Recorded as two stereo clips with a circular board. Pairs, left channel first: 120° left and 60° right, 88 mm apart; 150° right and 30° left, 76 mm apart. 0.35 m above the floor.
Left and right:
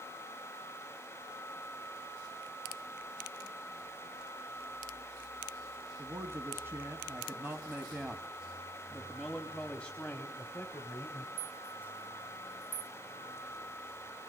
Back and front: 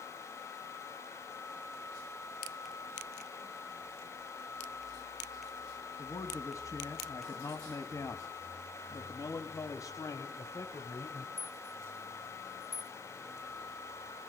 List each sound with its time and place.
6.0 s a man speaking: 110° right, 2.5 m; by 11.3 s 175° left, 2 m
11.4 s a rattle: straight ahead, 1.2 m